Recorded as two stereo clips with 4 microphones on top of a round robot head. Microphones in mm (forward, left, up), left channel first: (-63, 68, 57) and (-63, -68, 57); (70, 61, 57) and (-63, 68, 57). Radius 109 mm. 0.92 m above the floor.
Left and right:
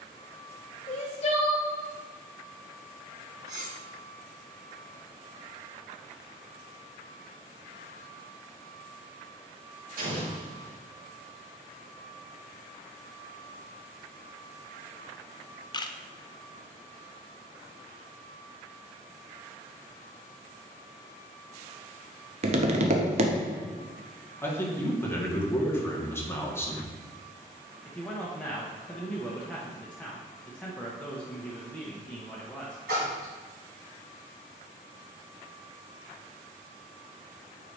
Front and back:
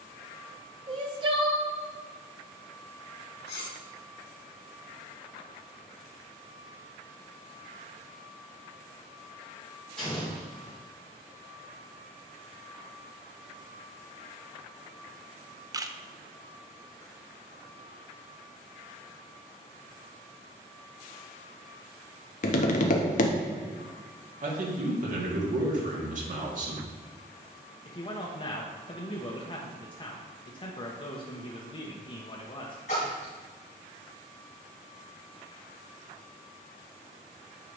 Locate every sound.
0.9 s crying: 130° left, 1.1 m
3.5 s cutlery clinking: 15° right, 1.3 m
10.0 s an explosion: 90° right, 3 m
15.7 s a camera shutter: 130° left, 0.6 m
22.4 s tapping: 40° right, 0.6 m
24.4 s a man speaking: 160° left, 2 m
27.9 s a man speaking: 15° left, 1.0 m
32.9 s a splash: 55° right, 2.5 m